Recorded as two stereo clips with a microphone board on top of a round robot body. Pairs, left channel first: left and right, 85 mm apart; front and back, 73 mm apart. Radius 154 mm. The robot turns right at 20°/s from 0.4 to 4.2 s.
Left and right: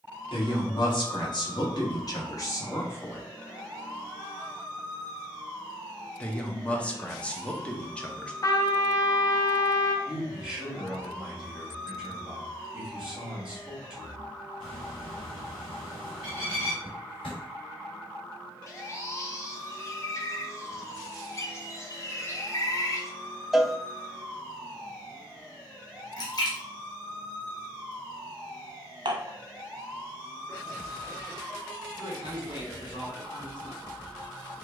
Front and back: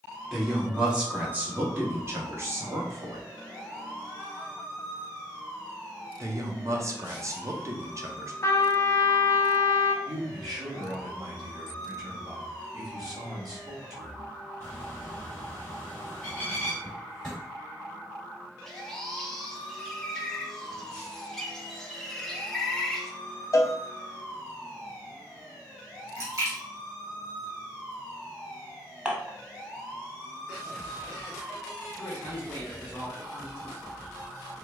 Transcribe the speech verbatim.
The young muskrats looked at each other sorrowfully. The young muskrats looked at each other. You'd be sure of it, my dear, returned Bob, if you saw and spoke to him. Three times later,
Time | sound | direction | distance
0.3 | a woman speaking | 90° left | 1.3 m
6.2 | a woman speaking | 160° left | 0.8 m
8.4 | a trumpet | 45° left | 0.6 m
10.1 | a man speaking | 170° right | 1.6 m
14.6 | a bird | 75° left | 0.6 m
16.8 | a drawer | 80° left | 1.3 m
18.7 | a bird | 80° left | 0.9 m
23.5 | a cowbell | 5° right | 0.5 m
26.2 | a splash | 130° left | 0.8 m
29.1 | dishes clattering | 110° right | 0.8 m
31.9 | a man speaking | 70° left | 1.6 m